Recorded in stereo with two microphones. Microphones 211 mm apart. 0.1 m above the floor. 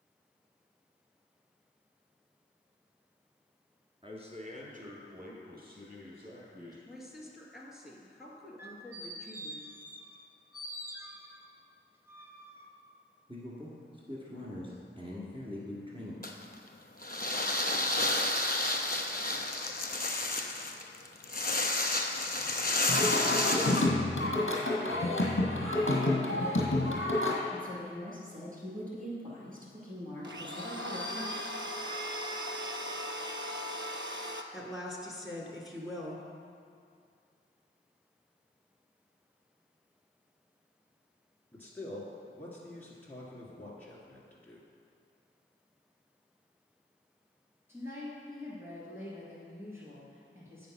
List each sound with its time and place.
4.0 s a man speaking: 25° right (ahead or behind), 1.5 m; by 6.8 s 45° right (ahead or behind), 3.5 m
6.8 s a woman speaking: centre (ahead or behind), 1.6 m
8.6 s a squeak: 10° right (ahead or behind), 0.9 m
13.3 s a man speaking: 25° right (ahead or behind), 1.4 m
16.2 s crumpling: 45° left (ahead or behind), 0.7 m
22.9 s singing: 70° left (ahead or behind), 2.0 m
27.5 s a woman speaking: 40° right (ahead or behind), 2 m
30.2 s a blender: 65° right (ahead or behind), 0.5 m
34.5 s a woman speaking: centre (ahead or behind), 1.1 m
41.5 s a man speaking: 10° left (ahead or behind), 1.7 m
47.7 s a woman speaking: 10° right (ahead or behind), 1.8 m